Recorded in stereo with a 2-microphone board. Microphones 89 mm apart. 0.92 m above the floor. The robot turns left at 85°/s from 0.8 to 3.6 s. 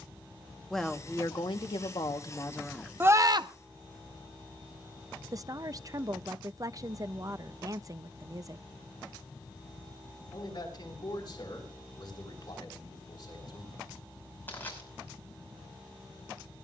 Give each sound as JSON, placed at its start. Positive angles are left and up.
{"t": 0.7, "sound": "a woman speaking", "azimuth_deg": 175, "distance_m": 1.2}
{"t": 3.0, "sound": "a scream", "azimuth_deg": -25, "distance_m": 1.0}
{"t": 5.3, "sound": "a woman speaking", "side_deg": -40, "distance_m": 0.6}
{"t": 10.3, "sound": "a man speaking", "side_deg": 50, "distance_m": 5.5}
{"t": 14.5, "sound": "crushing", "side_deg": 20, "distance_m": 5.5}